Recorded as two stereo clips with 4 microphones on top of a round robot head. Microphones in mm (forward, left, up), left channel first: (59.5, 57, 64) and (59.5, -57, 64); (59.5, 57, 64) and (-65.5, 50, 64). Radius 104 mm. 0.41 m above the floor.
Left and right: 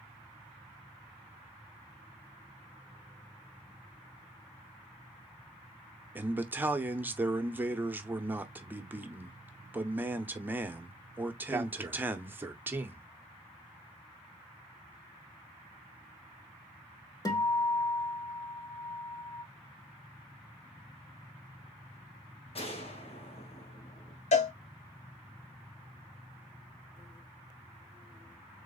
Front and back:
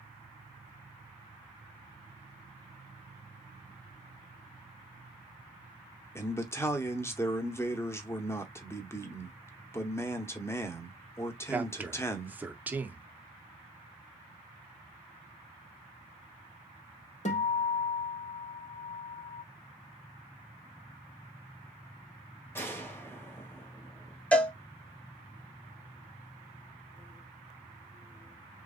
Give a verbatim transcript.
In battalions, their invaders were not to be beaten, but man to man, or ten to ten. thirteen.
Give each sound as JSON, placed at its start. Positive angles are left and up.
{"t": 6.2, "sound": "a man speaking", "azimuth_deg": -35, "distance_m": 1.0}
{"t": 11.5, "sound": "a man speaking", "azimuth_deg": -125, "distance_m": 0.8}
{"t": 17.2, "sound": "a guitar", "azimuth_deg": 35, "distance_m": 2.5}
{"t": 22.6, "sound": "a gunshot", "azimuth_deg": 75, "distance_m": 2.0}
{"t": 24.3, "sound": "a cowbell", "azimuth_deg": 85, "distance_m": 1.1}